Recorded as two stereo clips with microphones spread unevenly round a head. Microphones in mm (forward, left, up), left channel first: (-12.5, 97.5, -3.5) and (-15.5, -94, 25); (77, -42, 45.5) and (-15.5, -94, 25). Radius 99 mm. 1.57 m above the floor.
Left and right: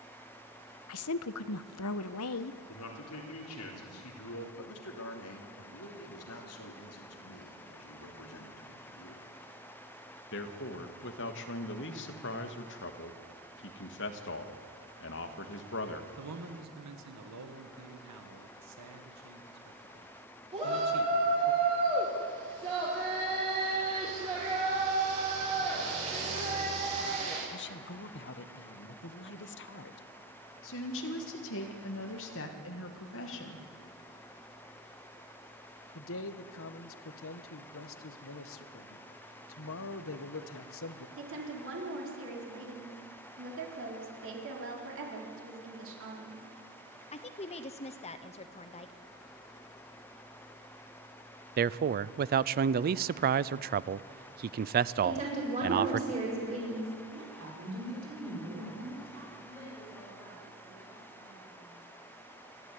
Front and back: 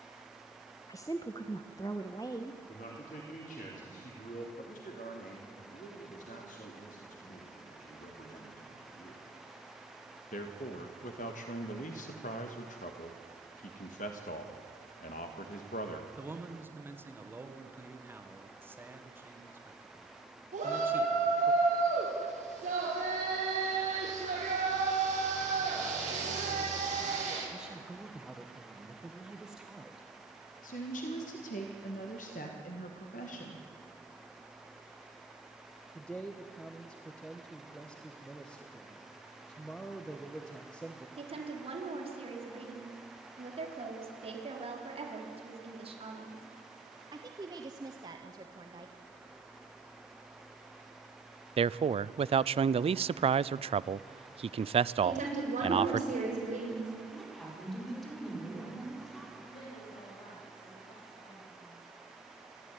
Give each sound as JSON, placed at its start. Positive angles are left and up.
{"t": 0.9, "sound": "a woman speaking", "azimuth_deg": 95, "distance_m": 0.8}
{"t": 2.7, "sound": "a man speaking", "azimuth_deg": 70, "distance_m": 3.5}
{"t": 4.6, "sound": "a man speaking", "azimuth_deg": 70, "distance_m": 3.0}
{"t": 10.3, "sound": "a man speaking", "azimuth_deg": 50, "distance_m": 1.6}
{"t": 16.2, "sound": "a man speaking", "azimuth_deg": -80, "distance_m": 1.6}
{"t": 20.5, "sound": "a shout", "azimuth_deg": -150, "distance_m": 4.0}
{"t": 27.5, "sound": "a woman speaking", "azimuth_deg": 125, "distance_m": 1.1}
{"t": 30.6, "sound": "a woman speaking", "azimuth_deg": 60, "distance_m": 1.7}
{"t": 36.0, "sound": "a man speaking", "azimuth_deg": 115, "distance_m": 1.1}
{"t": 41.2, "sound": "a woman speaking", "azimuth_deg": -120, "distance_m": 4.5}
{"t": 47.1, "sound": "a woman speaking", "azimuth_deg": 150, "distance_m": 0.8}
{"t": 51.6, "sound": "a man speaking", "azimuth_deg": -135, "distance_m": 0.5}
{"t": 55.0, "sound": "a woman speaking", "azimuth_deg": -145, "distance_m": 8.0}
{"t": 57.1, "sound": "a woman speaking", "azimuth_deg": -55, "distance_m": 5.0}
{"t": 59.4, "sound": "a woman speaking", "azimuth_deg": 10, "distance_m": 8.0}